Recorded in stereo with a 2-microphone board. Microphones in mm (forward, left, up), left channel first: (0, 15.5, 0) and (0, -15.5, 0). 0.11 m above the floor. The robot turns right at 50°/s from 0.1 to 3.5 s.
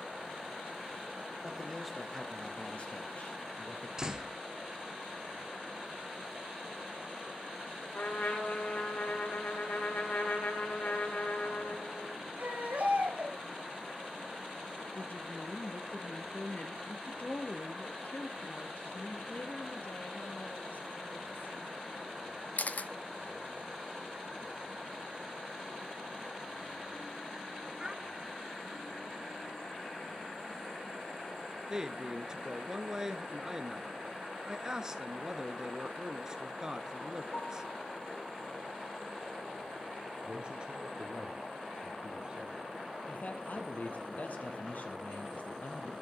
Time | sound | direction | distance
1.4 | a man speaking | 20° right | 3.5 m
4.0 | a door slam | 20° right (ahead or behind) | 1.4 m
7.9 | a trumpet | 75° left (ahead or behind) | 7 m
12.4 | a baby crying | 55° right (ahead or behind) | 9.5 m
14.9 | a woman speaking | 55° left (ahead or behind) | 2 m
19.3 | a woman speaking | 60° left (ahead or behind) | 2.5 m
22.6 | a camera shutter | 60° left (ahead or behind) | 0.8 m
27.8 | a child speaking | 25° right (ahead or behind) | 0.7 m
31.7 | a man speaking | 20° right (ahead or behind) | 1.3 m
37.3 | a piano | 55° left (ahead or behind) | 2 m
40.2 | a man speaking | 35° right (ahead or behind) | 2 m
43.1 | a man speaking | 60° left (ahead or behind) | 3 m